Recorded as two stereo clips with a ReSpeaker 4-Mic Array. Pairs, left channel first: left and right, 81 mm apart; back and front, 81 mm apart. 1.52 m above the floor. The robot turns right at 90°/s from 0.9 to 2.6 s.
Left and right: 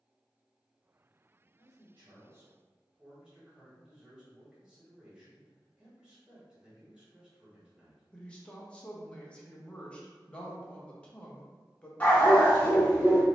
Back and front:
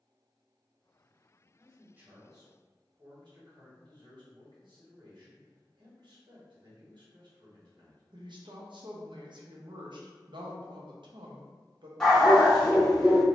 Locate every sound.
1.6 s a man speaking: 105° right, 1.6 m; by 8.0 s 10° right, 1.6 m
8.1 s a woman speaking: 15° left, 0.8 m
12.0 s a dog barking: 110° left, 1.0 m